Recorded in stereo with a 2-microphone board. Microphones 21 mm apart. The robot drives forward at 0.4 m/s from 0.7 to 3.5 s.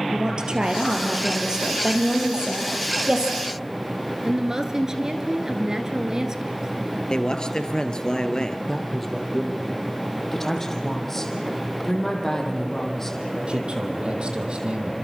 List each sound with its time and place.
0.1 s a woman speaking: 40° right (ahead or behind), 2.5 m; by 3.5 s 30° right (ahead or behind), 3.5 m
4.2 s a woman speaking: 30° right (ahead or behind), 1.9 m
7.1 s a man speaking: 35° left (ahead or behind), 2 m
8.7 s a man speaking: 5° left (ahead or behind), 4 m
10.3 s a woman speaking: 15° left (ahead or behind), 4 m
13.5 s a man speaking: 55° right (ahead or behind), 4 m